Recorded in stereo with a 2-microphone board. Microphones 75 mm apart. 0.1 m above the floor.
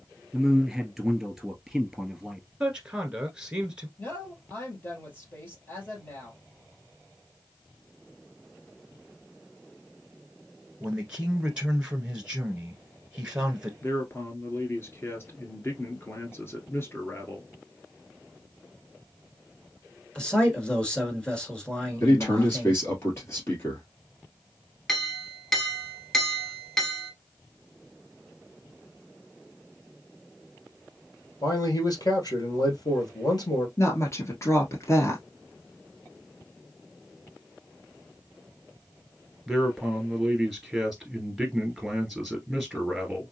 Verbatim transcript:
The moon had dwindled to a pinpoint of light. Such conduct seems to... No, I'm done with space as of now. When the king returned from his journey, he found that... Thereupon the ladies cast indignant glances at Mister Rattle. The sight of those seven vessels lying... Then he turned his face upward to the speaker. Finally, he was captured and led forth once more. Not much of a drop at that. Thereupon the ladies cast indignant glances at Mister Rattle.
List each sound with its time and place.
0.3 s a man speaking: centre (ahead or behind), 1.8 m
2.6 s a man speaking: 10° right (ahead or behind), 1.1 m
4.0 s a woman speaking: 35° left (ahead or behind), 2.5 m
10.8 s a man speaking: 10° right (ahead or behind), 1.1 m
13.8 s a man speaking: 30° left (ahead or behind), 1.4 m
20.1 s a man speaking: 15° left (ahead or behind), 1.6 m
22.0 s a man speaking: 35° left (ahead or behind), 2.0 m
24.9 s a clink: 5° left (ahead or behind), 0.9 m
31.4 s a man speaking: 60° left (ahead or behind), 2 m
33.8 s a woman speaking: 40° left (ahead or behind), 1.4 m
39.5 s a man speaking: centre (ahead or behind), 1.7 m